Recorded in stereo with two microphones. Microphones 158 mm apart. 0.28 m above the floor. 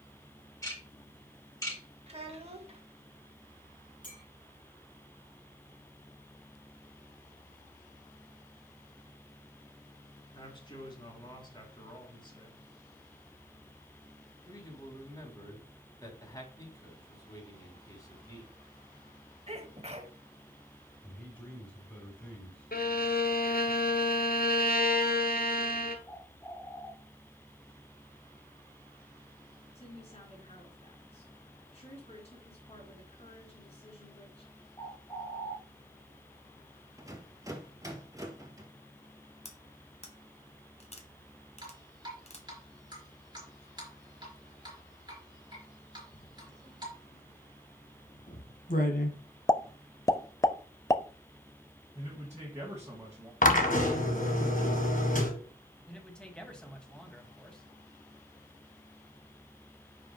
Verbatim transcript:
Perhaps Joe is not lost after all, he said. Reader will remember that the hackney coach was waiting in case of need. And he dreams of better things. Timmy sounded Halifax. Shrewsbury took his part with the courage and decision which writing. And it would take ever so much longer. And it would take ever so much longer, of course.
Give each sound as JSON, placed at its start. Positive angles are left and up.
{"t": 0.6, "sound": "ticking", "side_deg": 20, "distance_m": 5.0}
{"t": 2.1, "sound": "a child speaking", "side_deg": -40, "distance_m": 1.3}
{"t": 4.0, "sound": "a clink", "side_deg": 55, "distance_m": 4.0}
{"t": 10.3, "sound": "a man speaking", "side_deg": 30, "distance_m": 3.0}
{"t": 14.4, "sound": "a man speaking", "side_deg": 25, "distance_m": 2.5}
{"t": 19.5, "sound": "a sneeze", "side_deg": -40, "distance_m": 1.2}
{"t": 21.0, "sound": "a man speaking", "side_deg": 10, "distance_m": 5.5}
{"t": 22.7, "sound": "a violin", "side_deg": 75, "distance_m": 1.0}
{"t": 26.1, "sound": "a bird", "side_deg": 15, "distance_m": 1.6}
{"t": 29.8, "sound": "a woman speaking", "side_deg": 40, "distance_m": 3.5}
{"t": 34.8, "sound": "a bird", "side_deg": 25, "distance_m": 2.5}
{"t": 37.0, "sound": "a rattle", "side_deg": -20, "distance_m": 1.7}
{"t": 39.5, "sound": "cutlery clinking", "side_deg": 45, "distance_m": 1.2}
{"t": 41.6, "sound": "dripping", "side_deg": -30, "distance_m": 4.0}
{"t": 46.1, "sound": "writing", "side_deg": 60, "distance_m": 1.7}
{"t": 49.5, "sound": "a pop", "side_deg": 20, "distance_m": 0.6}
{"t": 52.0, "sound": "a man speaking", "side_deg": -20, "distance_m": 2.0}
{"t": 53.4, "sound": "a drill", "side_deg": 60, "distance_m": 1.8}
{"t": 55.9, "sound": "a man speaking", "side_deg": 5, "distance_m": 1.9}